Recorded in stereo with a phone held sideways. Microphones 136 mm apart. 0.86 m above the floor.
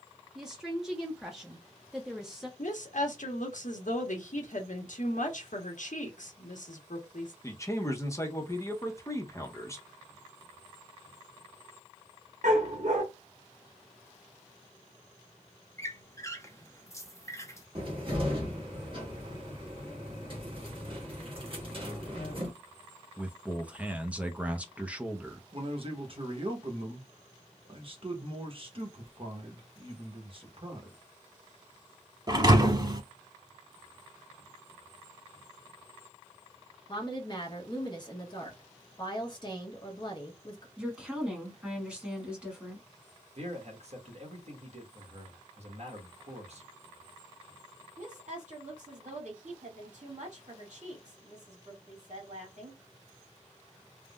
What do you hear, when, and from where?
0.3 s a woman speaking: 5° right (ahead or behind), 0.6 m
2.6 s a woman speaking: 70° left (ahead or behind), 1.0 m
7.4 s a man speaking: 20° left (ahead or behind), 0.8 m
12.4 s a dog barking: 65° right (ahead or behind), 0.9 m
15.8 s a squeak: 20° left (ahead or behind), 0.5 m
17.8 s a cupboard door: 40° right (ahead or behind), 1.3 m
23.2 s a man speaking: 10° right (ahead or behind), 0.5 m
25.5 s a man speaking: 40° right (ahead or behind), 1.0 m
32.3 s a thud: 30° right (ahead or behind), 0.8 m
36.9 s a woman speaking: 35° left (ahead or behind), 1.0 m
40.8 s a woman speaking: 10° right (ahead or behind), 1.4 m
43.4 s a man speaking: 55° right (ahead or behind), 1.4 m
48.0 s a woman speaking: 60° right (ahead or behind), 2 m